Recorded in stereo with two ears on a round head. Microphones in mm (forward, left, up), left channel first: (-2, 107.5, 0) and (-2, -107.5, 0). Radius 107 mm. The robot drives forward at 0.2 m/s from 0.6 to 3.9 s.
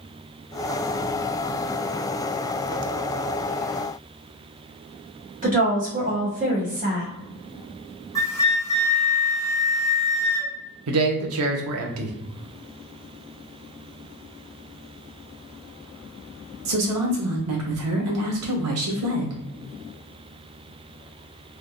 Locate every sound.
5.4 s a woman speaking: 35° right (ahead or behind), 1.2 m
8.2 s a flute: 15° left (ahead or behind), 0.6 m
10.9 s a man speaking: 65° right (ahead or behind), 0.6 m
16.6 s a woman speaking: 70° right (ahead or behind), 1.0 m